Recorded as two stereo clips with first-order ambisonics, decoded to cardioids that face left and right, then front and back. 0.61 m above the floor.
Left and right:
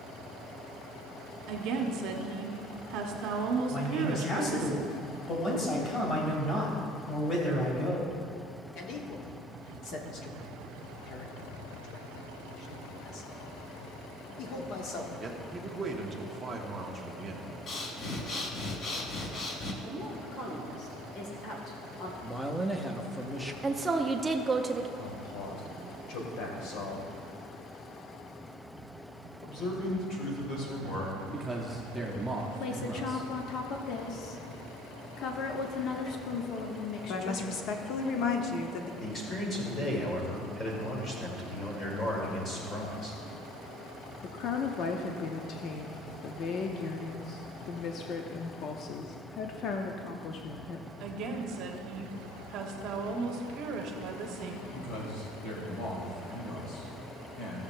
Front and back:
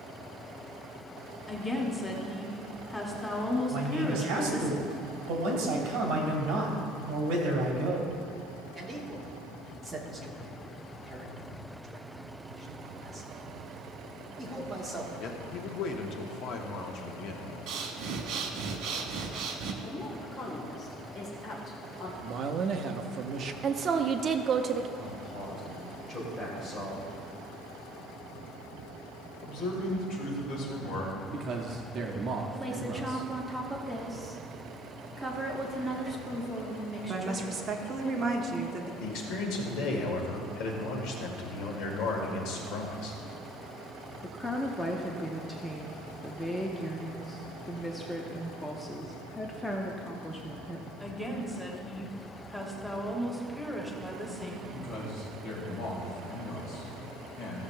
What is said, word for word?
Again, said he, hast thou almost perished? My name is Hassebu, but whence I come I know not, nor whither I go. And equally, said Mister Behold myself. Yet he would wait until five miles from the inn. The more colonist is out on a mile and a half from Michigan. And so you did go to the... Choke back a sob. Observing the truth of this remark, because they're the moth. Place a chop on top of this. Cover it with another spoonful of the mixture. But I must respectfully remind you that the experience of the day, however, had admonished them to be on their guard against surprise. The crown of life had been attained. The vague yearnings, the misread impulses, had found accomplishment. Again, said he, hast thou almost perished by the sake? Because there belonged from us, and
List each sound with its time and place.
1.5 s a woman speaking: 80° right, 1.5 m
3.7 s a man speaking: 145° left, 3 m
8.8 s a man speaking: 100° left, 1.4 m
15.2 s a man speaking: 25° right, 1.0 m
17.7 s breathing: 145° left, 1.1 m
19.8 s a woman speaking: 50° left, 2 m
22.2 s a man speaking: straight behind, 0.6 m
23.6 s a woman speaking: 155° right, 0.6 m
25.0 s a man speaking: 75° left, 2.5 m
29.4 s a man speaking: 45° left, 3 m
31.3 s a man speaking: 170° right, 0.8 m
32.6 s a woman speaking: 95° left, 0.9 m
37.1 s a woman speaking: 115° left, 1.0 m
39.0 s a man speaking: 25° left, 1.8 m
44.2 s a woman speaking: 80° left, 0.6 m
51.0 s a woman speaking: 85° right, 1.2 m
54.7 s a man speaking: 55° left, 3 m